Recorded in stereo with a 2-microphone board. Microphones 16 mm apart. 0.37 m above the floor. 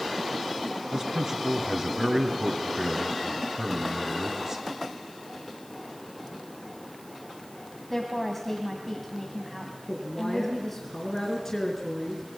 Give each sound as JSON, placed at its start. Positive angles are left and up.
{"t": 0.9, "sound": "a man speaking", "side_deg": -45, "distance_m": 2.5}
{"t": 7.9, "sound": "a woman speaking", "side_deg": 15, "distance_m": 2.5}
{"t": 9.9, "sound": "a woman speaking", "side_deg": 20, "distance_m": 4.5}